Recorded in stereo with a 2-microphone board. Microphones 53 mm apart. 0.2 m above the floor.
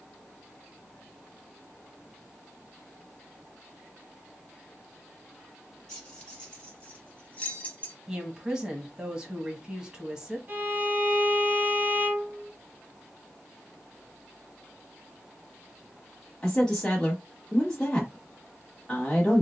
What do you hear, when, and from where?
5.9 s keys jangling: 20° left (ahead or behind), 1.9 m; by 8.0 s 25° left (ahead or behind), 1.0 m
8.1 s a woman speaking: 15° right (ahead or behind), 1.1 m
10.5 s a violin: 35° right (ahead or behind), 1.1 m
16.4 s a woman speaking: 10° left (ahead or behind), 1.1 m